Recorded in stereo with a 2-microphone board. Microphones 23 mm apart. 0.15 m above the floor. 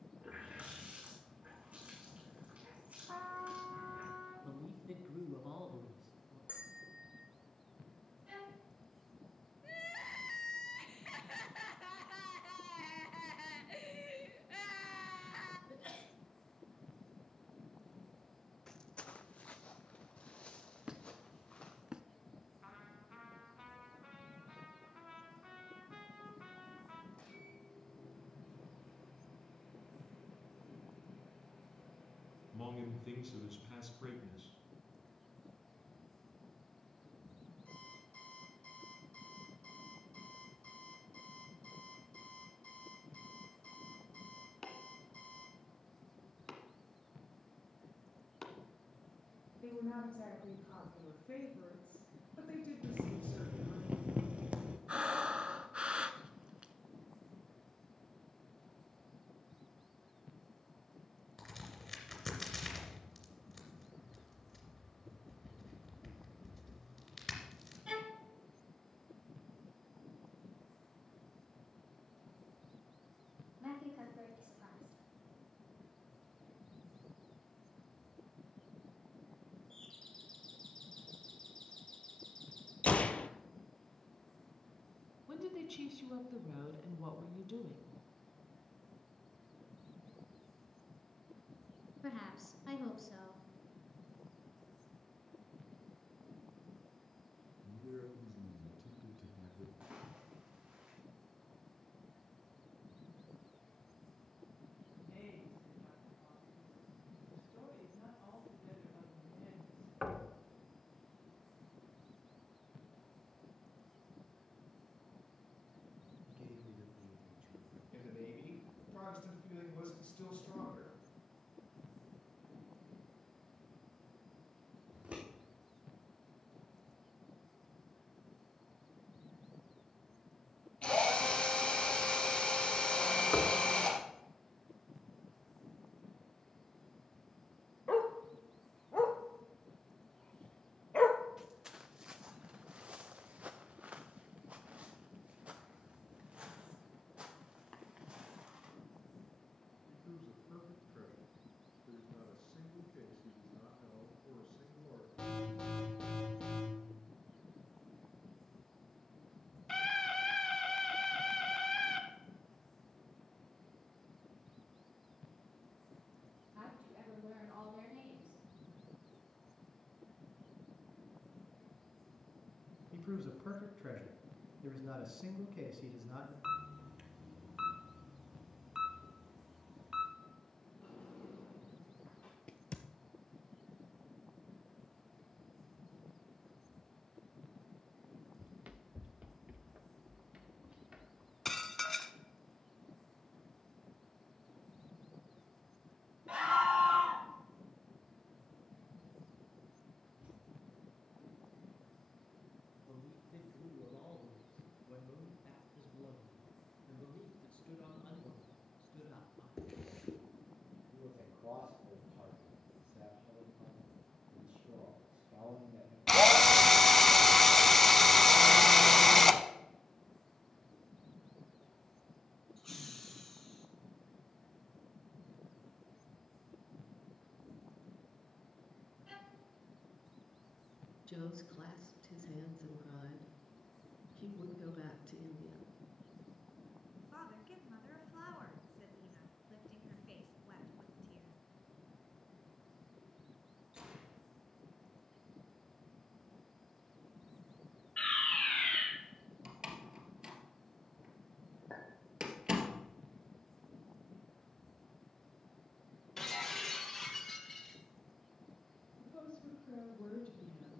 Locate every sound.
0.2 s a running tap: 80° right, 6.5 m
3.1 s a trumpet: 70° right (ahead or behind), 1.5 m
4.4 s a man speaking: 10° right (ahead or behind), 1.1 m
6.5 s a bell: 65° right (ahead or behind), 5 m
8.3 s a violin: 40° right (ahead or behind), 2.5 m
9.6 s crying: 25° left (ahead or behind), 0.7 m
15.7 s a sneeze: 55° left (ahead or behind), 1.7 m
18.7 s footsteps: 20° left (ahead or behind), 0.5 m; by 21.8 s 55° left (ahead or behind), 3 m
20.9 s a squeak: 35° right (ahead or behind), 0.5 m
22.6 s a trumpet: 25° right (ahead or behind), 1.7 m
27.1 s a microwave: 60° left (ahead or behind), 6 m
32.5 s a man speaking: 10° right (ahead or behind), 1.6 m
37.6 s an alarm clock: 65° left (ahead or behind), 3 m
44.6 s chopping: 25° left (ahead or behind), 1.4 m
49.6 s a woman speaking: 75° left (ahead or behind), 6 m
52.8 s boiling: 65° right (ahead or behind), 0.9 m
54.9 s breathing: 50° right (ahead or behind), 0.7 m
61.4 s a crack: 10° left (ahead or behind), 2.5 m
67.9 s a violin: 40° right (ahead or behind), 1.1 m
73.6 s a woman speaking: 65° right (ahead or behind), 6 m
79.7 s a doorbell: 35° left (ahead or behind), 2.5 m
82.8 s a gunshot: 70° left (ahead or behind), 0.7 m
85.3 s a woman speaking: 10° right (ahead or behind), 1.3 m
92.0 s a woman speaking: 5° left (ahead or behind), 1.9 m
97.6 s a man speaking: centre (ahead or behind), 1.9 m
99.8 s a splash: 80° right, 4 m
105.0 s a woman speaking: 70° left (ahead or behind), 5 m
110.0 s knocking: 15° right (ahead or behind), 1.4 m
116.3 s a man speaking: 40° right (ahead or behind), 2 m
117.9 s a man speaking: 70° left (ahead or behind), 4 m
120.5 s a thud: 80° left, 6 m
124.9 s scissors: 70° right (ahead or behind), 4.5 m
130.8 s a drill: 60° left (ahead or behind), 4.5 m
133.3 s knocking: 45° left (ahead or behind), 1.2 m
137.9 s a dog barking: 50° left (ahead or behind), 1.0 m
141.4 s footsteps: 20° right (ahead or behind), 1.2 m; by 148.7 s 50° right (ahead or behind), 3.5 m
147.7 s tapping: 35° left (ahead or behind), 0.9 m
149.9 s a man speaking: 30° left (ahead or behind), 1.9 m
155.2 s an alarm: 40° left (ahead or behind), 3.5 m
159.7 s a scream: 20° left (ahead or behind), 1.3 m
166.5 s a woman speaking: 75° right (ahead or behind), 6 m
172.9 s a man speaking: 15° right (ahead or behind), 1.3 m
176.4 s a camera shutter: 30° right (ahead or behind), 1.3 m
180.8 s a sliding door: 80° left, 5 m
182.5 s a crack: 45° left (ahead or behind), 0.8 m
188.4 s running footsteps: 70° right (ahead or behind), 0.8 m; by 191.3 s 50° right (ahead or behind), 3 m
191.4 s dishes clattering: 10° left (ahead or behind), 0.8 m
196.3 s a scream: 65° right (ahead or behind), 4 m
200.2 s a thud: 80° right, 5.5 m
202.9 s a man speaking: 60° left (ahead or behind), 2.5 m
209.6 s a zipper: 15° left (ahead or behind), 1.1 m
210.9 s a man speaking: 75° right (ahead or behind), 5 m
216.1 s a drill: 15° left (ahead or behind), 0.7 m
222.6 s laughter: 15° left (ahead or behind), 1.4 m
229.1 s a violin: 25° right (ahead or behind), 1.0 m
231.1 s a woman speaking: 45° left (ahead or behind), 1.6 m
237.1 s a woman speaking: 10° left (ahead or behind), 1.7 m
243.7 s a gunshot: 45° right (ahead or behind), 2.5 m
248.0 s a fire alarm: 55° left (ahead or behind), 6 m
249.4 s a door slam: 35° right (ahead or behind), 2.0 m
251.7 s a clink: 45° left (ahead or behind), 3 m
256.2 s breaking glass: 20° left (ahead or behind), 2.5 m
259.0 s a woman speaking: 55° left (ahead or behind), 4.5 m